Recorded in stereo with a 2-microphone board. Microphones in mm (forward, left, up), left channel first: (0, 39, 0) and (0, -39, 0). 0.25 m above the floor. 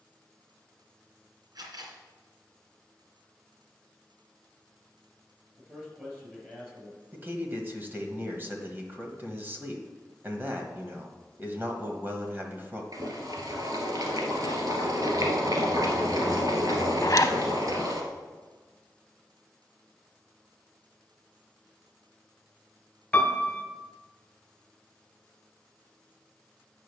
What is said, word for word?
First question to ask him. The katydids who stayed near said that he croaked in his sleep, and that, you know, is not what well would have befro-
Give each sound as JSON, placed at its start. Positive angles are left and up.
{"t": 1.6, "sound": "a camera shutter", "side_deg": -65, "distance_m": 2.5}
{"t": 5.6, "sound": "a man speaking", "side_deg": -20, "distance_m": 4.5}
{"t": 7.1, "sound": "a man speaking", "side_deg": -30, "distance_m": 1.3}
{"t": 12.9, "sound": "boiling", "side_deg": -60, "distance_m": 1.9}
{"t": 17.0, "sound": "a zipper", "side_deg": 55, "distance_m": 0.6}
{"t": 23.1, "sound": "a piano", "side_deg": 20, "distance_m": 0.9}